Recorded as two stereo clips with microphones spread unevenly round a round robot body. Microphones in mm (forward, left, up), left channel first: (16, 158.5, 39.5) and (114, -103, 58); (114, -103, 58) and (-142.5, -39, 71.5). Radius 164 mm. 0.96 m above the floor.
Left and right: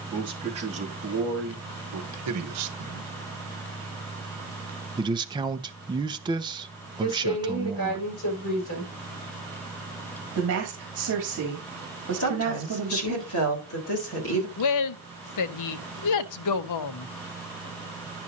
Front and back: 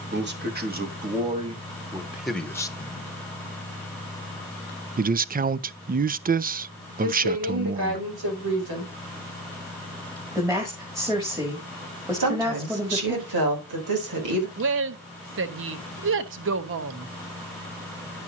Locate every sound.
0.1 s a man speaking: 145° right, 2 m; by 3.1 s 75° right, 1.2 m
5.0 s a man speaking: 145° right, 0.6 m
7.0 s a woman speaking: 155° left, 6 m
10.3 s a woman speaking: 115° right, 2.5 m
12.2 s a woman speaking: 160° left, 3.5 m
14.6 s a woman speaking: 120° left, 0.8 m